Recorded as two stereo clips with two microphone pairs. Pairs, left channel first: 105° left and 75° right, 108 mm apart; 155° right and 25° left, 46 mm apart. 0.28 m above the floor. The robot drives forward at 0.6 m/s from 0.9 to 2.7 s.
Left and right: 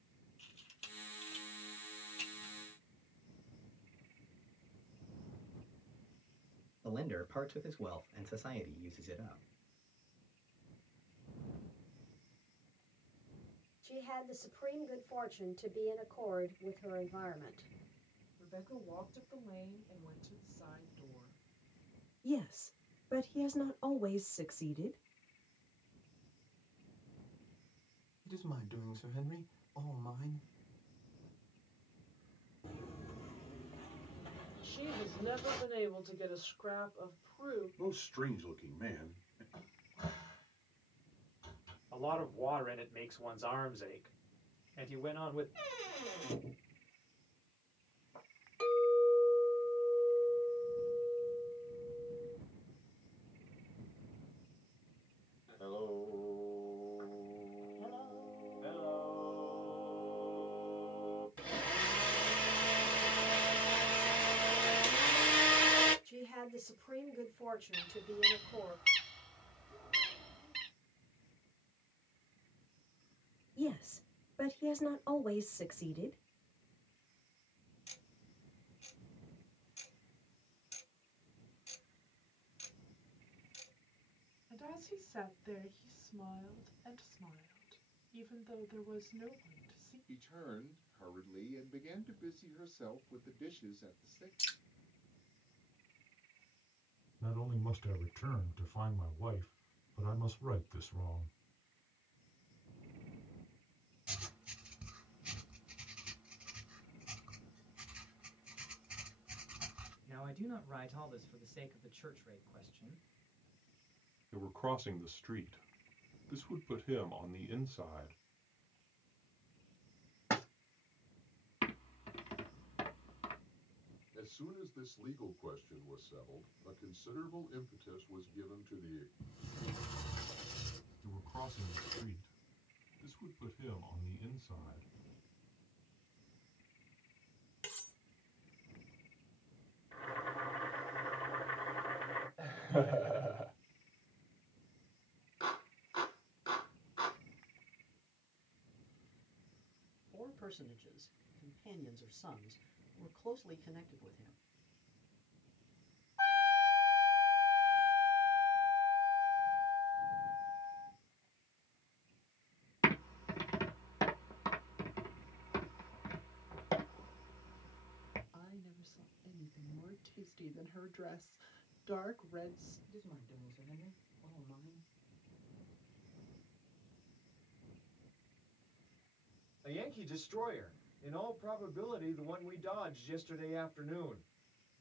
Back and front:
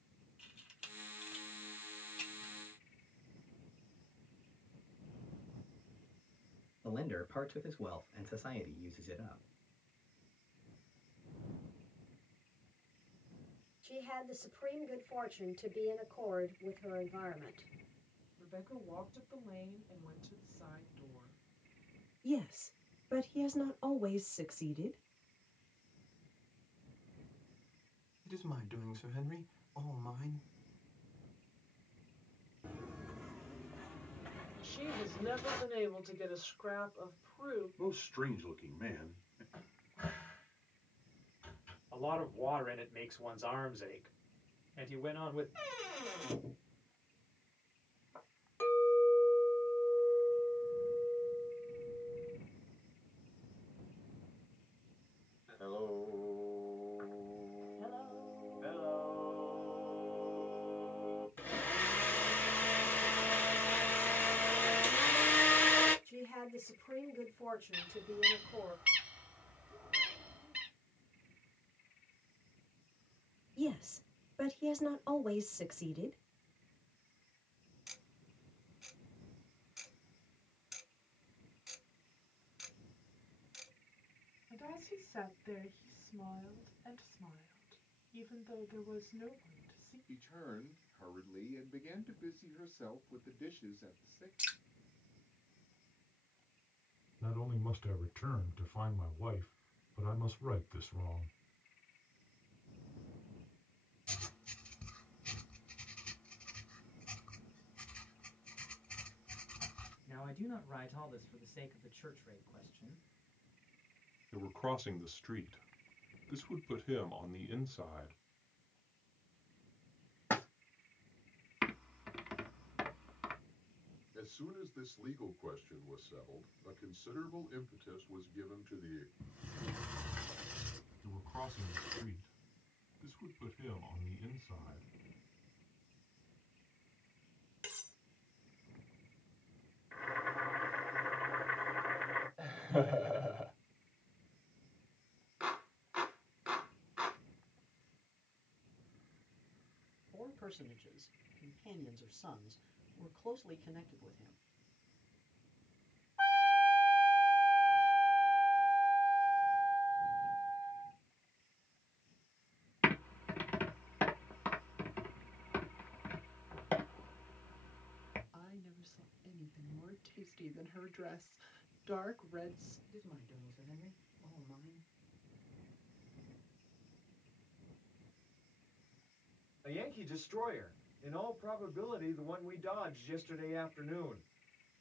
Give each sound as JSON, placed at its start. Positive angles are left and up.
{"t": 0.4, "sound": "a camera shutter", "azimuth_deg": 100, "distance_m": 1.5}
{"t": 6.8, "sound": "a man speaking", "azimuth_deg": -145, "distance_m": 1.5}
{"t": 13.8, "sound": "a woman speaking", "azimuth_deg": 70, "distance_m": 1.2}
{"t": 18.4, "sound": "a woman speaking", "azimuth_deg": 140, "distance_m": 1.6}
{"t": 22.2, "sound": "a woman speaking", "azimuth_deg": 75, "distance_m": 0.9}
{"t": 28.2, "sound": "a man speaking", "azimuth_deg": 120, "distance_m": 1.6}
{"t": 32.6, "sound": "footsteps", "azimuth_deg": 75, "distance_m": 0.6}
{"t": 34.6, "sound": "a woman speaking", "azimuth_deg": 125, "distance_m": 2.0}
{"t": 37.8, "sound": "a man speaking", "azimuth_deg": 160, "distance_m": 1.7}
{"t": 39.5, "sound": "a cupboard door", "azimuth_deg": 150, "distance_m": 2.5}
{"t": 41.9, "sound": "a man speaking", "azimuth_deg": 145, "distance_m": 1.4}
{"t": 45.5, "sound": "a squeak", "azimuth_deg": 105, "distance_m": 1.4}
{"t": 48.6, "sound": "a clink", "azimuth_deg": 175, "distance_m": 1.2}
{"t": 55.5, "sound": "singing", "azimuth_deg": 135, "distance_m": 1.4}
{"t": 61.4, "sound": "a blender", "azimuth_deg": 175, "distance_m": 2.0}
{"t": 66.0, "sound": "a woman speaking", "azimuth_deg": -155, "distance_m": 1.8}
{"t": 67.7, "sound": "a bird", "azimuth_deg": 25, "distance_m": 0.7}
{"t": 73.6, "sound": "a woman speaking", "azimuth_deg": 75, "distance_m": 1.0}
{"t": 77.9, "sound": "ticking", "azimuth_deg": 110, "distance_m": 0.6}
{"t": 84.5, "sound": "a woman speaking", "azimuth_deg": -175, "distance_m": 1.8}
{"t": 90.1, "sound": "a man speaking", "azimuth_deg": -170, "distance_m": 1.5}
{"t": 94.4, "sound": "dripping", "azimuth_deg": 85, "distance_m": 1.2}
{"t": 97.2, "sound": "a man speaking", "azimuth_deg": 155, "distance_m": 2.5}
{"t": 104.1, "sound": "writing", "azimuth_deg": -140, "distance_m": 0.5}
{"t": 110.1, "sound": "a man speaking", "azimuth_deg": -150, "distance_m": 1.1}
{"t": 114.3, "sound": "a man speaking", "azimuth_deg": -70, "distance_m": 0.9}
{"t": 120.3, "sound": "a splash", "azimuth_deg": 170, "distance_m": 1.1}
{"t": 121.6, "sound": "typing on a keyboard", "azimuth_deg": 115, "distance_m": 0.7}
{"t": 124.1, "sound": "a man speaking", "azimuth_deg": 125, "distance_m": 1.8}
{"t": 129.2, "sound": "a sliding door", "azimuth_deg": 80, "distance_m": 1.1}
{"t": 131.0, "sound": "a man speaking", "azimuth_deg": 140, "distance_m": 2.5}
{"t": 137.6, "sound": "cutlery clinking", "azimuth_deg": 35, "distance_m": 0.7}
{"t": 139.9, "sound": "boiling", "azimuth_deg": 125, "distance_m": 1.7}
{"t": 142.4, "sound": "laughter", "azimuth_deg": 50, "distance_m": 1.0}
{"t": 145.4, "sound": "a clap", "azimuth_deg": 80, "distance_m": 1.5}
{"t": 150.1, "sound": "a man speaking", "azimuth_deg": 40, "distance_m": 1.4}
{"t": 156.2, "sound": "a trumpet", "azimuth_deg": 165, "distance_m": 1.7}
{"t": 162.8, "sound": "typing on a keyboard", "azimuth_deg": 160, "distance_m": 1.0}
{"t": 168.3, "sound": "a woman speaking", "azimuth_deg": 125, "distance_m": 1.1}
{"t": 172.9, "sound": "a man speaking", "azimuth_deg": 125, "distance_m": 1.6}
{"t": 179.6, "sound": "a woman speaking", "azimuth_deg": 130, "distance_m": 2.0}